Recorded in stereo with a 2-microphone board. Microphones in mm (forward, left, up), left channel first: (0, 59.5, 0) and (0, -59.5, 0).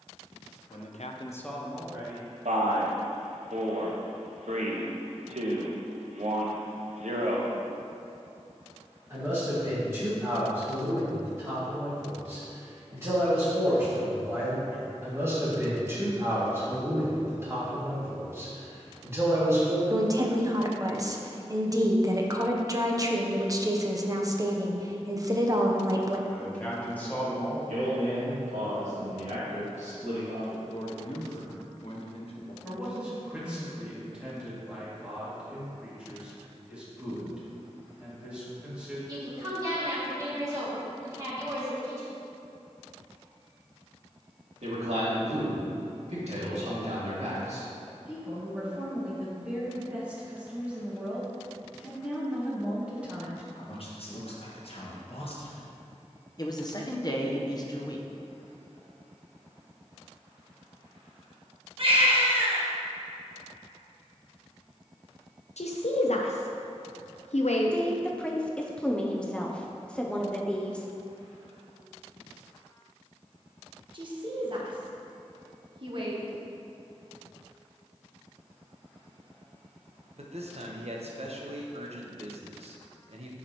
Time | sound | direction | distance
0.7 | a man speaking | 80° left | 1.0 m
2.5 | a man speaking | 75° right (ahead or behind) | 1.1 m
9.1 | a man speaking | 20° right (ahead or behind) | 1.8 m
15.0 | a man speaking | 20° right (ahead or behind) | 2.5 m
19.9 | a woman speaking | 30° right (ahead or behind) | 0.8 m
26.3 | a man speaking | 15° left (ahead or behind) | 1.8 m
27.7 | a man speaking | 85° right | 2 m
30.7 | a man speaking | 55° left (ahead or behind) | 1.2 m
32.6 | a man speaking | 10° right (ahead or behind) | 2.5 m
39.1 | a woman speaking | 30° right (ahead or behind) | 2.5 m
44.6 | a man speaking | 70° right (ahead or behind) | 2 m
48.1 | a woman speaking | 10° right (ahead or behind) | 1.4 m
53.5 | a man speaking | 55° left (ahead or behind) | 1.6 m
56.4 | a man speaking | 35° left (ahead or behind) | 0.9 m
61.8 | a baby crying | 50° right (ahead or behind) | 1.3 m
65.6 | a woman speaking | 70° left (ahead or behind) | 0.6 m
67.7 | a woman speaking | 10° left (ahead or behind) | 0.6 m
73.9 | a woman speaking | 45° right (ahead or behind) | 1.2 m
80.2 | a man speaking | 65° right (ahead or behind) | 1.0 m